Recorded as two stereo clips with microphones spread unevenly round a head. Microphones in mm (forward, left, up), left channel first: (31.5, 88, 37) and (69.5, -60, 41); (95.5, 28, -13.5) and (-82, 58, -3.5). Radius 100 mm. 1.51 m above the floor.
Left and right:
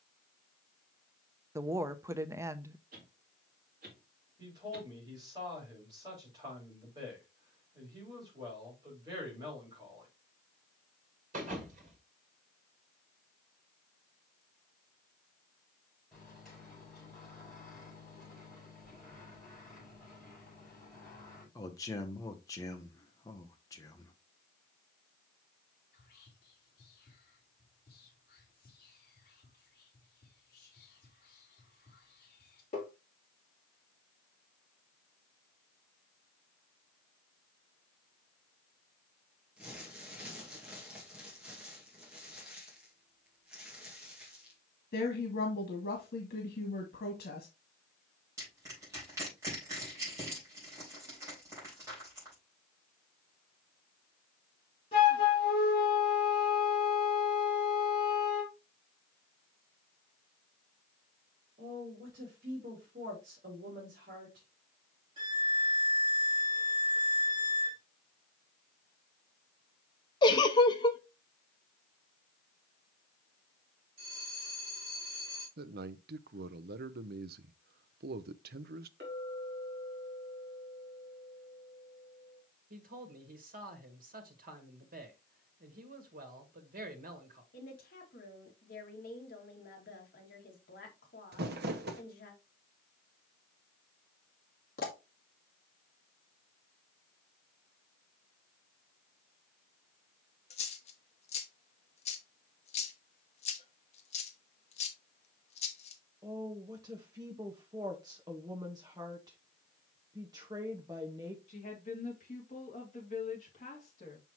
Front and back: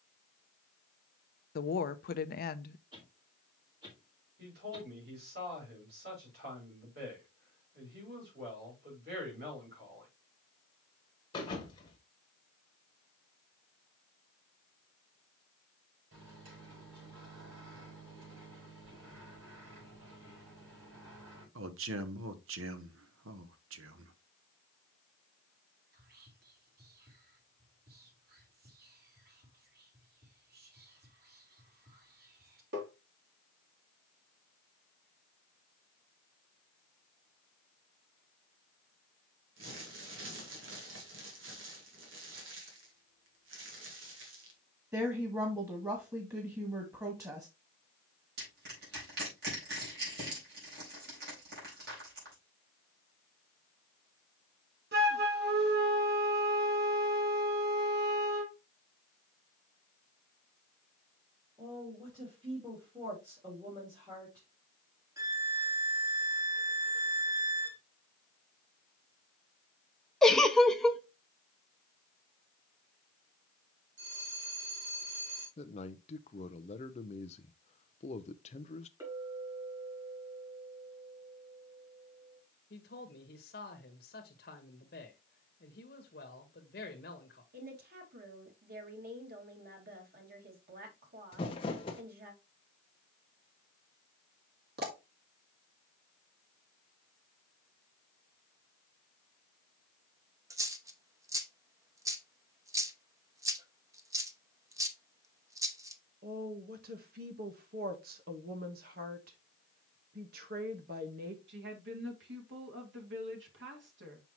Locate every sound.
1.6 s a woman speaking: 10° right, 0.6 m
2.9 s a whoosh: 120° right, 1.8 m
4.4 s a man speaking: 145° right, 4.5 m
11.3 s a thud: 70° right, 1.7 m
16.1 s a microwave: 170° right, 5.5 m
21.6 s a man speaking: 175° left, 0.9 m
25.9 s whispering: 145° left, 3.5 m
32.7 s tapping: 155° left, 3.5 m
39.6 s crumpling: 160° right, 1.9 m
44.9 s a woman speaking: 100° left, 1.6 m
48.4 s crushing: 150° right, 4.5 m
54.9 s a flute: 165° left, 3 m
61.6 s a woman speaking: 120° right, 3 m
65.2 s a violin: 130° right, 1.4 m
70.2 s a giggle: 80° left, 0.8 m
74.0 s a bell: 115° right, 4.5 m
75.6 s a man speaking: 70° right, 0.5 m
79.0 s a clink: 115° right, 4.5 m
82.7 s a man speaking: 55° right, 1.3 m
87.5 s a woman speaking: 140° left, 2.5 m
91.3 s crumpling: 75° right, 0.9 m
94.8 s a pop: 145° left, 2 m
100.5 s a dropped coin: 115° left, 0.9 m
106.2 s a woman speaking: 145° right, 1.3 m
111.5 s a woman speaking: 160° left, 2.5 m